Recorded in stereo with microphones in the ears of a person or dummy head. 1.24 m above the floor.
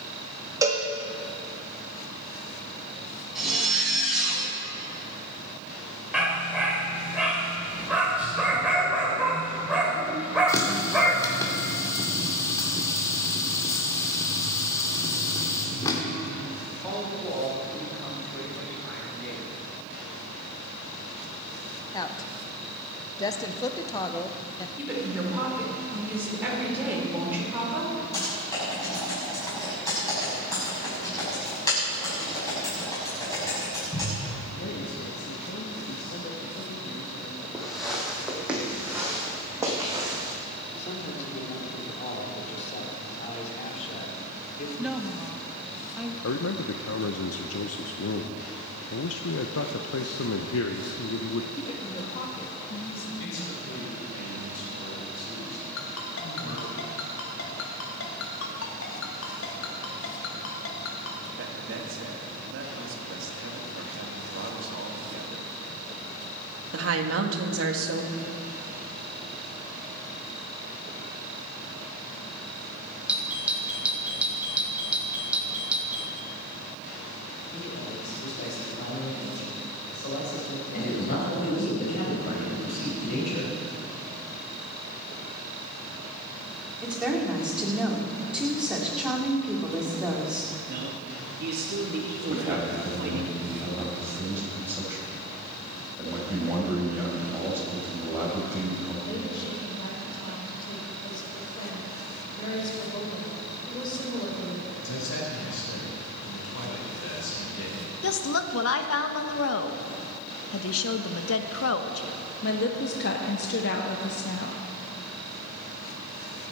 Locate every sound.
0.6 s a cowbell: 15° right (ahead or behind), 1.7 m
3.4 s a zipper: centre (ahead or behind), 5 m
6.1 s a dog barking: 5° right (ahead or behind), 2.5 m
10.5 s a running tap: 20° left (ahead or behind), 2 m
16.8 s a man speaking: 5° left (ahead or behind), 6.5 m
21.9 s a woman speaking: 20° left (ahead or behind), 0.7 m
24.8 s a woman speaking: 15° right (ahead or behind), 5 m
28.1 s typing on a keyboard: 20° left (ahead or behind), 7 m
34.5 s a man speaking: 55° left (ahead or behind), 1.9 m
37.5 s footsteps: 5° left (ahead or behind), 3 m; by 40.4 s 20° right (ahead or behind), 4 m
40.7 s a man speaking: 40° left (ahead or behind), 3 m
44.8 s a woman speaking: 5° right (ahead or behind), 1.1 m
46.2 s a man speaking: 80° left, 0.8 m
51.6 s a woman speaking: 35° left (ahead or behind), 2 m
53.2 s a man speaking: 85° left, 5 m
55.8 s a ringtone: 80° left, 1.8 m
61.4 s a man speaking: 75° right (ahead or behind), 3 m
66.7 s a woman speaking: 85° right, 1.6 m
73.1 s a doorbell: 10° right (ahead or behind), 2.0 m
77.5 s a man speaking: 60° left (ahead or behind), 6 m
80.7 s a man speaking: 50° left (ahead or behind), 5.5 m
86.8 s a woman speaking: centre (ahead or behind), 2.5 m
90.7 s a man speaking: 50° right (ahead or behind), 2.5 m
92.3 s a man speaking: 15° right (ahead or behind), 5.5 m
99.0 s a woman speaking: 30° left (ahead or behind), 5.5 m
104.8 s a man speaking: 80° left, 5 m
108.0 s a woman speaking: 90° left, 1.0 m
112.4 s a woman speaking: 55° left (ahead or behind), 0.9 m